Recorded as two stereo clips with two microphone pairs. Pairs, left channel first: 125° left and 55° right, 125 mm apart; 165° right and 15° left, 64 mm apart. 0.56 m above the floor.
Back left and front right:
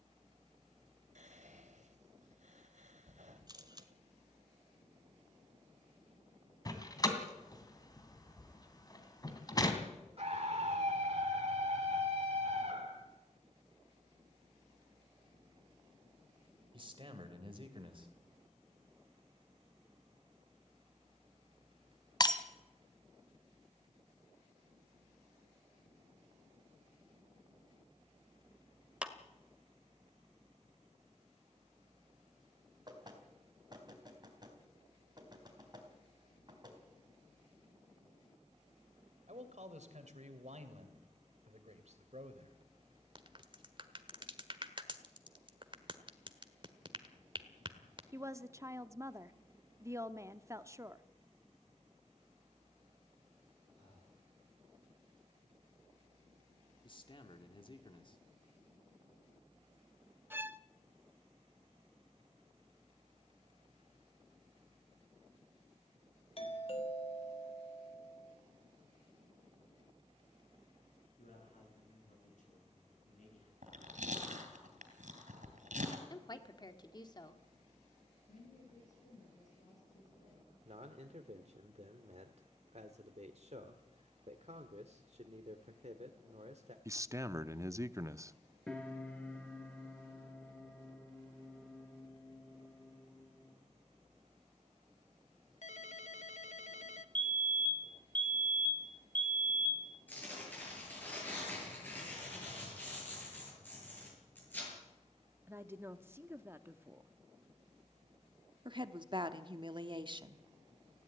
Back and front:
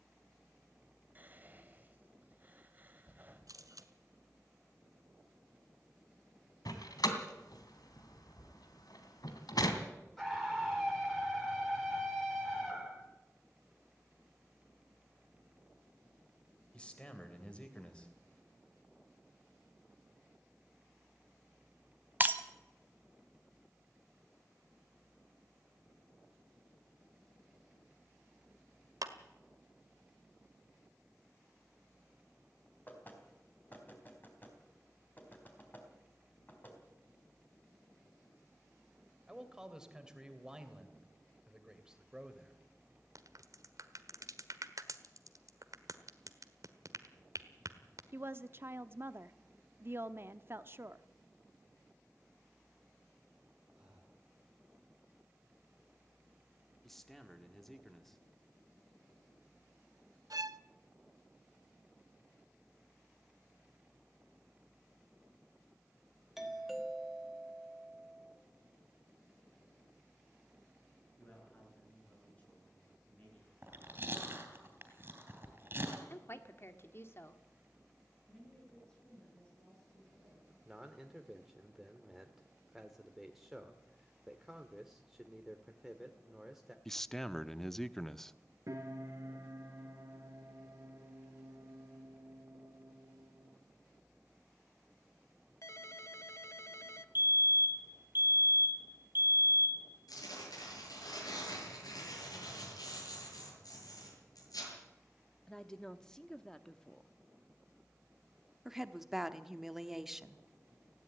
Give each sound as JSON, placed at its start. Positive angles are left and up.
{"t": 1.1, "sound": "whispering", "azimuth_deg": -50, "distance_m": 2.5}
{"t": 3.5, "sound": "a camera shutter", "azimuth_deg": 0, "distance_m": 1.1}
{"t": 6.7, "sound": "a door slam", "azimuth_deg": -175, "distance_m": 2.5}
{"t": 10.2, "sound": "a scream", "azimuth_deg": -80, "distance_m": 2.0}
{"t": 16.7, "sound": "a man speaking", "azimuth_deg": -95, "distance_m": 3.0}
{"t": 22.2, "sound": "breaking glass", "azimuth_deg": 75, "distance_m": 1.2}
{"t": 29.0, "sound": "a clap", "azimuth_deg": 30, "distance_m": 1.7}
{"t": 32.9, "sound": "knocking", "azimuth_deg": -105, "distance_m": 4.0}
{"t": 39.3, "sound": "a man speaking", "azimuth_deg": -65, "distance_m": 2.5}
{"t": 43.1, "sound": "a crack", "azimuth_deg": -5, "distance_m": 1.4}
{"t": 48.1, "sound": "a woman speaking", "azimuth_deg": 0, "distance_m": 0.7}
{"t": 53.7, "sound": "breathing", "azimuth_deg": 90, "distance_m": 9.5}
{"t": 56.8, "sound": "a man speaking", "azimuth_deg": 105, "distance_m": 1.7}
{"t": 60.3, "sound": "a violin", "azimuth_deg": 20, "distance_m": 0.5}
{"t": 66.4, "sound": "a doorbell", "azimuth_deg": 95, "distance_m": 3.5}
{"t": 71.2, "sound": "a man speaking", "azimuth_deg": 125, "distance_m": 10.0}
{"t": 73.6, "sound": "chewing", "azimuth_deg": -40, "distance_m": 3.0}
{"t": 76.1, "sound": "a woman speaking", "azimuth_deg": 165, "distance_m": 1.6}
{"t": 78.3, "sound": "a woman speaking", "azimuth_deg": 115, "distance_m": 8.5}
{"t": 80.7, "sound": "a man speaking", "azimuth_deg": -70, "distance_m": 1.2}
{"t": 86.8, "sound": "a man speaking", "azimuth_deg": -85, "distance_m": 0.6}
{"t": 88.7, "sound": "a piano", "azimuth_deg": 45, "distance_m": 3.0}
{"t": 95.6, "sound": "a ringtone", "azimuth_deg": 150, "distance_m": 1.0}
{"t": 97.2, "sound": "a fire alarm", "azimuth_deg": 55, "distance_m": 3.0}
{"t": 100.1, "sound": "tearing paper", "azimuth_deg": -155, "distance_m": 8.0}
{"t": 105.5, "sound": "a woman speaking", "azimuth_deg": -100, "distance_m": 0.8}
{"t": 108.7, "sound": "a woman speaking", "azimuth_deg": -65, "distance_m": 1.1}